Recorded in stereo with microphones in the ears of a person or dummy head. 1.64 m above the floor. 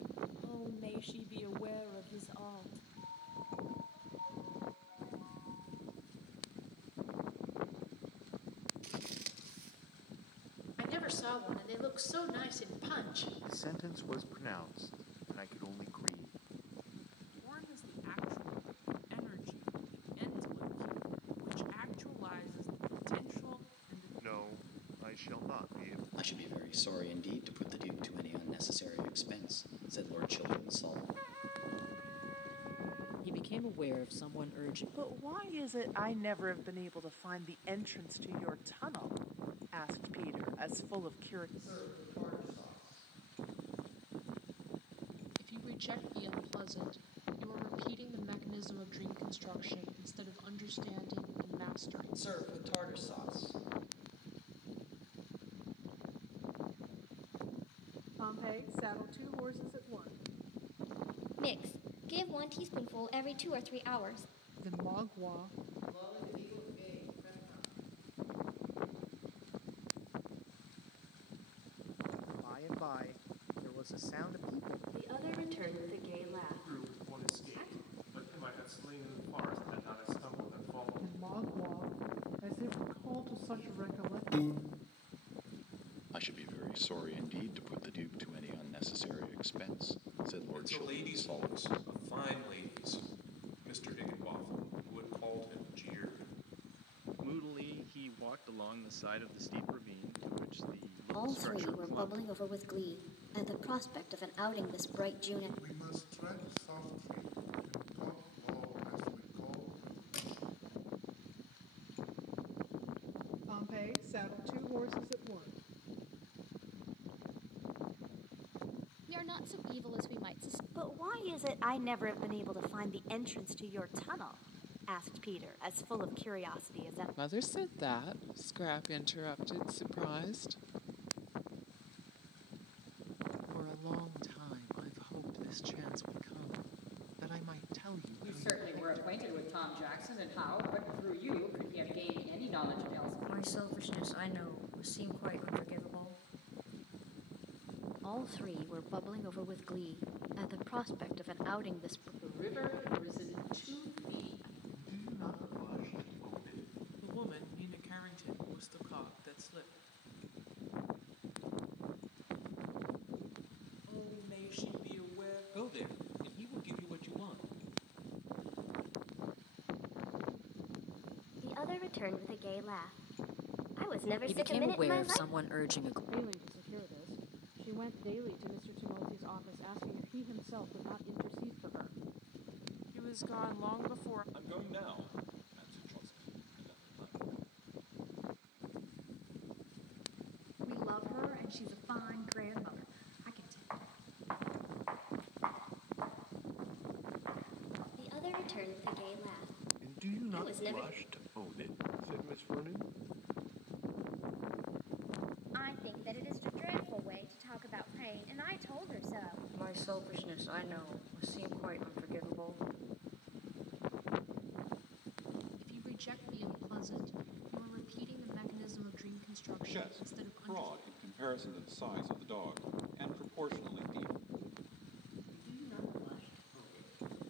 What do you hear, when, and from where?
0.4 s a woman speaking: 30° left (ahead or behind), 1.7 m
3.0 s a piano: 85° left, 3.5 m
8.8 s scissors: 45° right (ahead or behind), 2.5 m
10.8 s a woman speaking: 60° left (ahead or behind), 5.5 m
13.4 s a man speaking: 20° left (ahead or behind), 1.0 m
17.4 s a woman speaking: 75° left (ahead or behind), 1.9 m
24.2 s a man speaking: 55° right (ahead or behind), 0.6 m
26.2 s a man speaking: 55° left (ahead or behind), 4 m
31.1 s a trumpet: 10° right (ahead or behind), 3 m
33.2 s a man speaking: 55° left (ahead or behind), 0.6 m
35.0 s a woman speaking: 10° right (ahead or behind), 0.7 m
41.6 s a woman speaking: 50° left (ahead or behind), 8 m
45.4 s a woman speaking: 25° right (ahead or behind), 2.0 m
52.1 s a woman speaking: 35° left (ahead or behind), 9 m
58.2 s a woman speaking: 30° right (ahead or behind), 1.7 m
61.4 s a woman speaking: 40° left (ahead or behind), 1.9 m
64.6 s a woman speaking: 55° right (ahead or behind), 0.8 m
65.9 s a man speaking: 80° left, 7.5 m
72.4 s a man speaking: 70° left (ahead or behind), 0.6 m
74.9 s a woman speaking: 45° right (ahead or behind), 6 m
76.7 s a man speaking: 25° left (ahead or behind), 8.5 m
81.0 s a woman speaking: 15° right (ahead or behind), 2.5 m
84.3 s a piano: 20° left (ahead or behind), 0.7 m
86.1 s a man speaking: 10° left (ahead or behind), 1.8 m
90.5 s a man speaking: 65° left (ahead or behind), 7.5 m
97.2 s a man speaking: 80° right, 0.7 m
101.1 s a woman speaking: 20° left (ahead or behind), 2.5 m
105.6 s a man speaking: 85° left, 7.5 m
110.1 s a camera shutter: 40° left (ahead or behind), 3 m
113.5 s a woman speaking: 40° right (ahead or behind), 1.4 m
119.1 s a woman speaking: 25° right (ahead or behind), 0.6 m
120.8 s a woman speaking: 5° right (ahead or behind), 1.2 m
127.2 s a woman speaking: 25° left (ahead or behind), 0.5 m
133.5 s a woman speaking: 70° right (ahead or behind), 0.6 m
138.2 s a woman speaking: 85° left, 4 m
143.3 s a woman speaking: 65° left (ahead or behind), 2.5 m
148.0 s a woman speaking: 5° right (ahead or behind), 1.2 m
152.2 s a woman speaking: 15° left (ahead or behind), 5.5 m
154.7 s a man speaking: 15° left (ahead or behind), 9.5 m
157.0 s a woman speaking: 80° left, 3 m
163.9 s a woman speaking: 90° left, 5 m
165.5 s a man speaking: 35° left (ahead or behind), 3 m
171.4 s a woman speaking: 10° left (ahead or behind), 1.6 m
174.3 s a man speaking: 75° left (ahead or behind), 0.5 m
176.1 s a woman speaking: 30° right (ahead or behind), 0.7 m
182.9 s a woman speaking: 65° left (ahead or behind), 0.7 m
184.3 s a man speaking: 40° right (ahead or behind), 3.5 m
190.7 s a woman speaking: 65° right (ahead or behind), 2 m
193.7 s footsteps: 5° right (ahead or behind), 3.5 m; by 199.0 s 30° right (ahead or behind), 6 m
198.0 s a woman speaking: 40° left (ahead or behind), 5 m
199.8 s a man speaking: 15° right (ahead or behind), 1.4 m
205.5 s a woman speaking: 15° right (ahead or behind), 2.5 m
209.6 s a woman speaking: 20° right (ahead or behind), 3 m
215.6 s a woman speaking: 80° right, 2.0 m
219.7 s a man speaking: 20° right (ahead or behind), 2.5 m
225.3 s a man speaking: 45° left (ahead or behind), 5 m